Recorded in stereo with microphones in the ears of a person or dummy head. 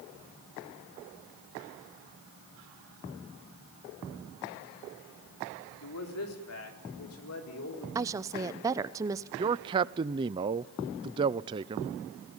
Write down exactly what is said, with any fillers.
This fact which led the old... I shall say it better to Mister You're Captain Nemo, the devil take him,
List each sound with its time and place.
5.8 s a man speaking: 90° left, 4 m; by 7.8 s 70° left (ahead or behind), 5 m
8.0 s a woman speaking: 15° right (ahead or behind), 0.8 m
9.4 s a man speaking: 25° right (ahead or behind), 0.6 m